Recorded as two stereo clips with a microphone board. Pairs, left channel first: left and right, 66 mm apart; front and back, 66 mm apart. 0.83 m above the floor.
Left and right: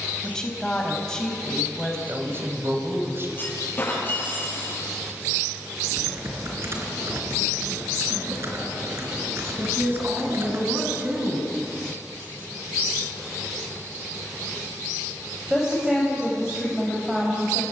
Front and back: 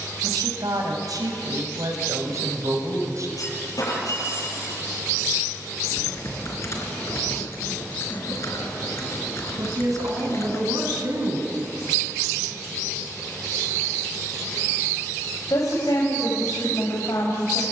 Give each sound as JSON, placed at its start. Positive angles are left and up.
{"t": 0.2, "sound": "a woman speaking", "azimuth_deg": 165, "distance_m": 4.5}
{"t": 2.1, "sound": "a man speaking", "azimuth_deg": -145, "distance_m": 4.5}
{"t": 3.4, "sound": "a clunk", "azimuth_deg": 25, "distance_m": 8.5}
{"t": 5.9, "sound": "typing on a keyboard", "azimuth_deg": -45, "distance_m": 4.5}
{"t": 9.6, "sound": "a woman speaking", "azimuth_deg": -150, "distance_m": 7.5}
{"t": 15.5, "sound": "a woman speaking", "azimuth_deg": -10, "distance_m": 5.5}